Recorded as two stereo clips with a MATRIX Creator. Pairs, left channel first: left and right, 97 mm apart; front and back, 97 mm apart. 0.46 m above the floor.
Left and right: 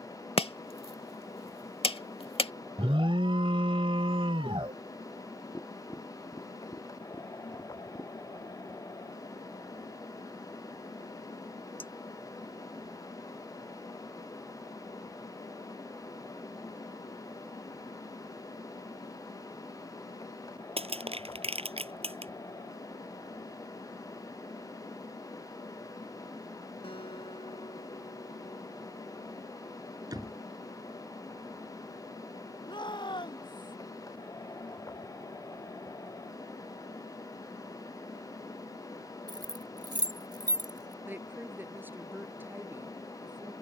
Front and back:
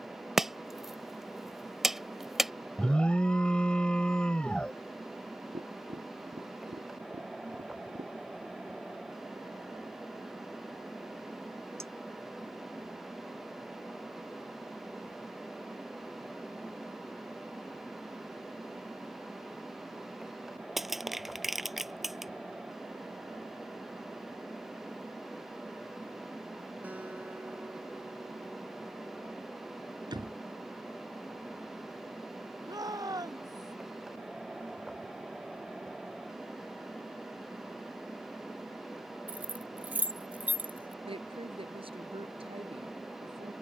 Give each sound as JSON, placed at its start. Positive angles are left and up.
{"t": 0.4, "sound": "chopping", "azimuth_deg": 90}
{"t": 2.8, "sound": "an alarm", "azimuth_deg": -80}
{"t": 5.5, "sound": "tapping", "azimuth_deg": 160}
{"t": 11.8, "sound": "dishes clattering", "azimuth_deg": 115}
{"t": 20.8, "sound": "crushing", "azimuth_deg": -95}
{"t": 26.8, "sound": "a guitar", "azimuth_deg": 110}
{"t": 30.1, "sound": "a door slam", "azimuth_deg": -135}
{"t": 32.6, "sound": "a shout", "azimuth_deg": 130}
{"t": 39.3, "sound": "keys jangling", "azimuth_deg": -115}
{"t": 41.0, "sound": "a woman speaking", "azimuth_deg": -160}